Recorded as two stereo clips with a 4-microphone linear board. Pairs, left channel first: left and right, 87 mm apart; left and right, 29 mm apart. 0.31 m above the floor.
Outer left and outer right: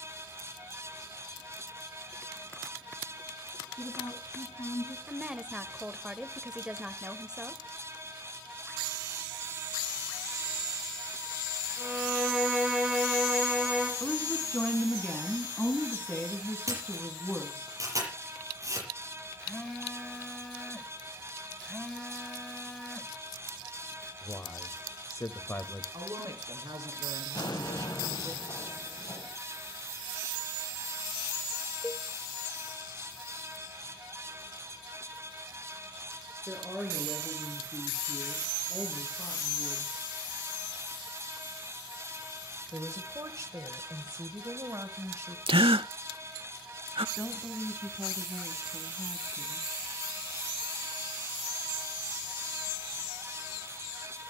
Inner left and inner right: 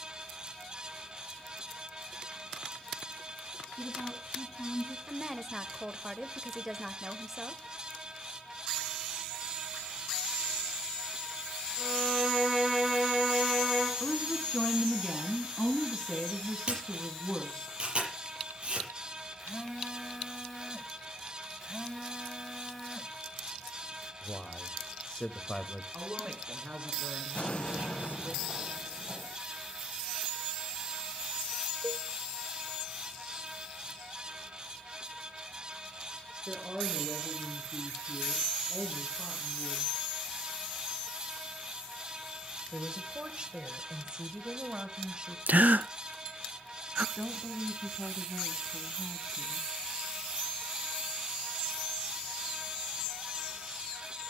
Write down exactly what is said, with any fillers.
What about my plan with the man is not cold-hearted because he does not know himself. Elizabeth joined them again, only to say that her sister was worse. Why? Said the five-legged. A woman that hasn't learned how to do it. There are no evergreen trees here, only cottonwood. There was a porch there, and seated in a rocking chair. I don't believe he told a word till he had to.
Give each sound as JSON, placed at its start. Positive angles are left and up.
{"t": 3.8, "sound": "a woman speaking", "side_deg": 50, "distance_m": 3.0}
{"t": 5.1, "sound": "a woman speaking", "side_deg": -10, "distance_m": 1.1}
{"t": 11.8, "sound": "a violin", "side_deg": -10, "distance_m": 3.5}
{"t": 14.0, "sound": "a woman speaking", "side_deg": 20, "distance_m": 3.5}
{"t": 16.7, "sound": "a camera shutter", "side_deg": -40, "distance_m": 7.0}
{"t": 19.4, "sound": "a phone buzzing", "side_deg": 10, "distance_m": 0.9}
{"t": 24.2, "sound": "a man speaking", "side_deg": 30, "distance_m": 1.1}
{"t": 25.9, "sound": "a woman speaking", "side_deg": -55, "distance_m": 4.5}
{"t": 27.3, "sound": "an explosion", "side_deg": 55, "distance_m": 2.5}
{"t": 31.8, "sound": "a cowbell", "side_deg": 0, "distance_m": 0.8}
{"t": 36.5, "sound": "a woman speaking", "side_deg": -10, "distance_m": 5.0}
{"t": 42.7, "sound": "a woman speaking", "side_deg": -40, "distance_m": 1.5}
{"t": 45.5, "sound": "a gasp", "side_deg": -80, "distance_m": 0.5}
{"t": 47.1, "sound": "a woman speaking", "side_deg": -5, "distance_m": 1.7}